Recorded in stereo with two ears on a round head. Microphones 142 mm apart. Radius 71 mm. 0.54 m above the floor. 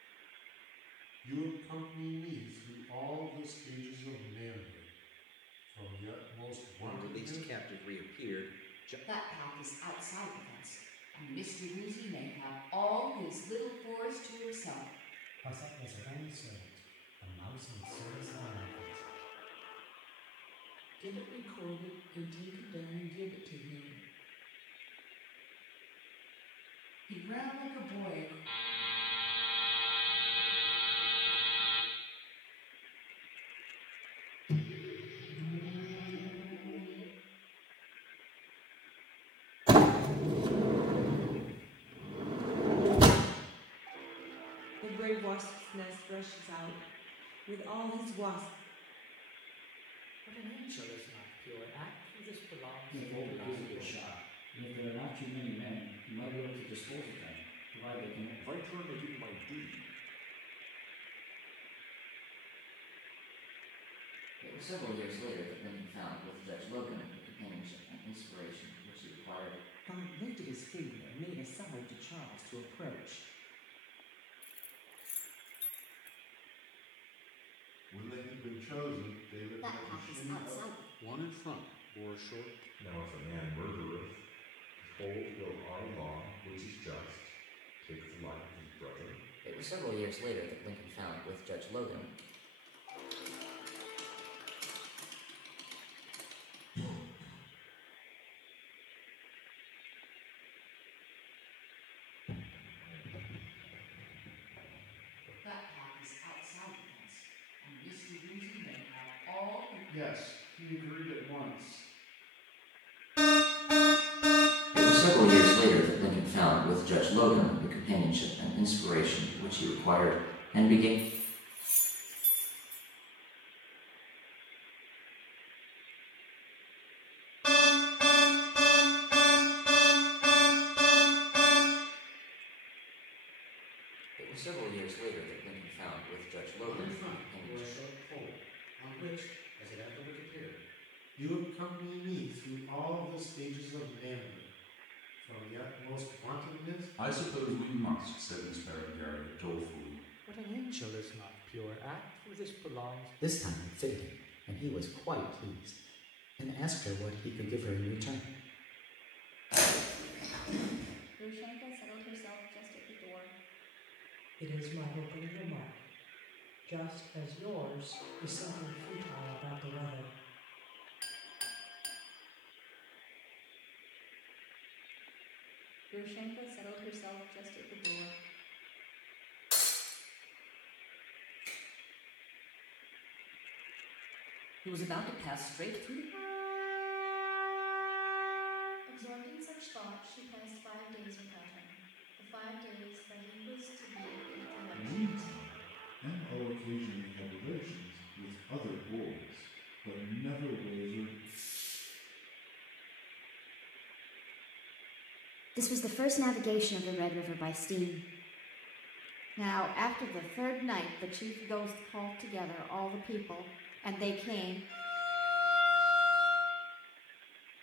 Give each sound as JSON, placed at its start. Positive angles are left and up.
{"t": 1.2, "sound": "a man speaking", "side_deg": -40, "distance_m": 3.0}
{"t": 6.8, "sound": "a man speaking", "side_deg": 55, "distance_m": 1.1}
{"t": 9.1, "sound": "a woman speaking", "side_deg": 45, "distance_m": 2.5}
{"t": 15.4, "sound": "a man speaking", "side_deg": -35, "distance_m": 3.5}
{"t": 21.0, "sound": "a woman speaking", "side_deg": 35, "distance_m": 2.5}
{"t": 27.1, "sound": "a woman speaking", "side_deg": 75, "distance_m": 4.0}
{"t": 28.5, "sound": "a buzzer", "side_deg": 5, "distance_m": 4.0}
{"t": 34.5, "sound": "a microwave", "side_deg": 45, "distance_m": 0.6}
{"t": 39.7, "sound": "a sliding door", "side_deg": -25, "distance_m": 0.7}
{"t": 44.8, "sound": "a woman speaking", "side_deg": -25, "distance_m": 1.1}
{"t": 50.3, "sound": "a man speaking", "side_deg": 10, "distance_m": 1.7}
{"t": 52.9, "sound": "a man speaking", "side_deg": 40, "distance_m": 4.5}
{"t": 58.4, "sound": "a man speaking", "side_deg": -20, "distance_m": 1.3}
{"t": 64.4, "sound": "a man speaking", "side_deg": 75, "distance_m": 3.0}
{"t": 69.9, "sound": "a woman speaking", "side_deg": 20, "distance_m": 0.9}
{"t": 74.4, "sound": "keys jangling", "side_deg": 35, "distance_m": 0.6}
{"t": 77.9, "sound": "a man speaking", "side_deg": 5, "distance_m": 4.5}
{"t": 79.6, "sound": "a woman speaking", "side_deg": 25, "distance_m": 0.8}
{"t": 81.0, "sound": "a man speaking", "side_deg": 30, "distance_m": 0.9}
{"t": 82.8, "sound": "a man speaking", "side_deg": 25, "distance_m": 2.0}
{"t": 89.4, "sound": "a man speaking", "side_deg": -40, "distance_m": 1.6}
{"t": 92.2, "sound": "writing", "side_deg": -25, "distance_m": 1.1}
{"t": 96.8, "sound": "a cough", "side_deg": 65, "distance_m": 4.0}
{"t": 102.3, "sound": "footsteps", "side_deg": 50, "distance_m": 0.7}
{"t": 105.4, "sound": "a woman speaking", "side_deg": 60, "distance_m": 3.0}
{"t": 109.9, "sound": "a man speaking", "side_deg": 40, "distance_m": 4.5}
{"t": 113.2, "sound": "an alarm", "side_deg": 10, "distance_m": 1.0}
{"t": 114.7, "sound": "a man speaking", "side_deg": 65, "distance_m": 4.0}
{"t": 121.0, "sound": "keys jangling", "side_deg": 20, "distance_m": 4.5}
{"t": 127.4, "sound": "an alarm", "side_deg": 5, "distance_m": 2.0}
{"t": 134.2, "sound": "a man speaking", "side_deg": 30, "distance_m": 2.0}
{"t": 136.6, "sound": "a man speaking", "side_deg": 80, "distance_m": 5.0}
{"t": 141.2, "sound": "a man speaking", "side_deg": 70, "distance_m": 4.0}
{"t": 147.0, "sound": "a man speaking", "side_deg": 30, "distance_m": 2.5}
{"t": 150.3, "sound": "a man speaking", "side_deg": -5, "distance_m": 0.9}
{"t": 153.2, "sound": "a man speaking", "side_deg": 25, "distance_m": 1.6}
{"t": 159.5, "sound": "chewing", "side_deg": 60, "distance_m": 3.0}
{"t": 161.2, "sound": "a woman speaking", "side_deg": 30, "distance_m": 1.4}
{"t": 164.4, "sound": "a woman speaking", "side_deg": -35, "distance_m": 2.0}
{"t": 171.0, "sound": "a clink", "side_deg": 5, "distance_m": 1.0}
{"t": 175.9, "sound": "a woman speaking", "side_deg": 45, "distance_m": 1.3}
{"t": 177.8, "sound": "a bell", "side_deg": 25, "distance_m": 1.3}
{"t": 179.5, "sound": "breaking glass", "side_deg": 35, "distance_m": 1.1}
{"t": 181.4, "sound": "a finger snap", "side_deg": 75, "distance_m": 4.5}
{"t": 184.7, "sound": "a man speaking", "side_deg": 15, "distance_m": 1.3}
{"t": 186.1, "sound": "a trumpet", "side_deg": -25, "distance_m": 1.9}
{"t": 188.9, "sound": "a woman speaking", "side_deg": -25, "distance_m": 2.5}
{"t": 194.7, "sound": "a man speaking", "side_deg": 35, "distance_m": 4.5}
{"t": 201.3, "sound": "a dropped coin", "side_deg": 85, "distance_m": 5.0}
{"t": 205.6, "sound": "a woman speaking", "side_deg": 20, "distance_m": 0.6}
{"t": 209.4, "sound": "a woman speaking", "side_deg": 10, "distance_m": 0.7}
{"t": 214.7, "sound": "a violin", "side_deg": 60, "distance_m": 2.0}